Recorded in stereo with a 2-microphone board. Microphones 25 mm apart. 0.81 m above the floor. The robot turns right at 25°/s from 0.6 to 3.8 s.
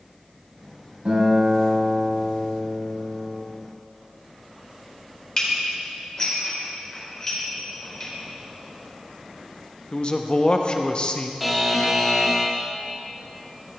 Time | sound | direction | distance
1.1 | a guitar | 120° right | 3.5 m
5.4 | dishes clattering | 30° left (ahead or behind) | 2 m
9.9 | a man speaking | 40° left (ahead or behind) | 0.7 m
11.4 | a buzzer | 5° right (ahead or behind) | 1.0 m